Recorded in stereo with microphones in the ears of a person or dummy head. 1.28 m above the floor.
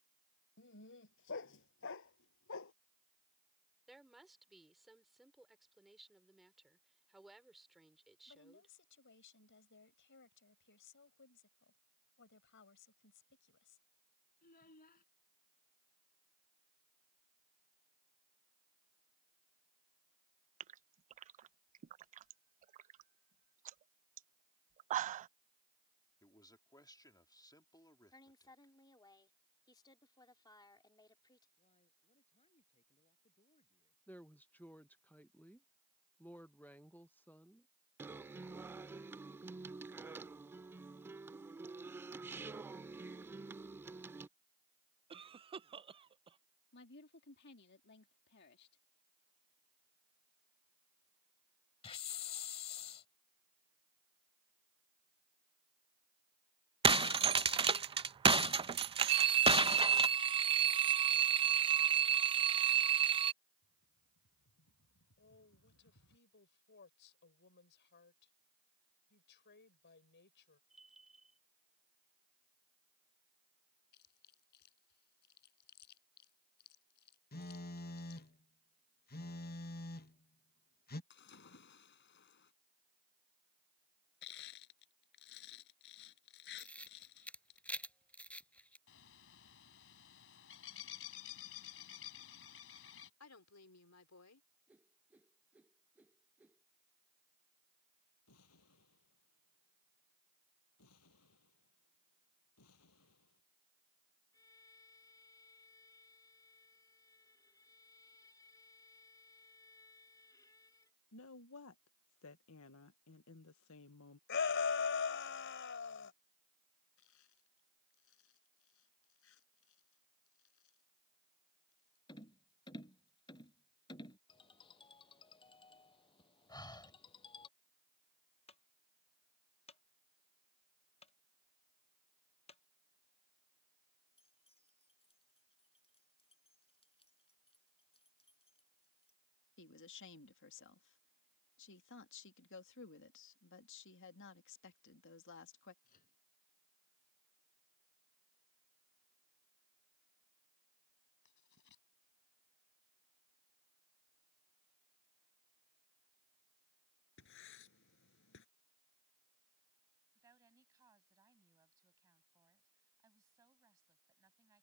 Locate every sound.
0.6 s a dog barking: 60° left (ahead or behind); by 2.7 s 65° left (ahead or behind)
3.9 s a woman speaking: centre (ahead or behind)
8.3 s a woman speaking: 60° left (ahead or behind)
14.4 s a child speaking: 50° left (ahead or behind)
20.6 s a gasp: 40° right (ahead or behind)
26.2 s a man speaking: 20° left (ahead or behind)
28.1 s a woman speaking: 20° left (ahead or behind)
31.6 s a man speaking: 35° left (ahead or behind)
34.1 s a woman speaking: 5° left (ahead or behind)
38.0 s a guitar: 10° right (ahead or behind)
45.1 s a cough: 30° right (ahead or behind)
46.7 s a woman speaking: 60° left (ahead or behind)
51.8 s a hiss: 30° left (ahead or behind)
56.8 s breaking glass: 30° right (ahead or behind)
59.1 s a phone ringing: 30° right (ahead or behind)
63.6 s a rattle: 65° left (ahead or behind)
65.2 s a woman speaking: 65° left (ahead or behind)
70.7 s a bell: 5° right (ahead or behind)
73.9 s chewing: 60° left (ahead or behind)
77.3 s a phone buzzing: 45° left (ahead or behind)
81.1 s a splash: 55° left (ahead or behind)
84.2 s crushing: 65° left (ahead or behind)
86.6 s a camera shutter: 5° left (ahead or behind)
88.9 s a bird: 70° left (ahead or behind)
93.2 s a woman speaking: 85° left
94.7 s a whoosh: 10° right (ahead or behind)
98.3 s an explosion: 80° left
104.3 s a violin: 15° left (ahead or behind)
111.1 s a woman speaking: 70° left (ahead or behind)
114.3 s a shout: 60° left (ahead or behind)
117.0 s crushing: 75° left (ahead or behind)
122.1 s a rattle: 25° left (ahead or behind)
124.3 s a ringtone: 25° left (ahead or behind)
126.5 s breathing: 20° left (ahead or behind)
128.5 s a clunk: 30° left (ahead or behind)
134.2 s keys jangling: 25° left (ahead or behind)
139.6 s a woman speaking: 65° left (ahead or behind)
145.8 s a microwave: 45° left (ahead or behind)
151.2 s writing: 65° left (ahead or behind)
157.2 s writing: 65° left (ahead or behind)
160.2 s a woman speaking: 20° right (ahead or behind)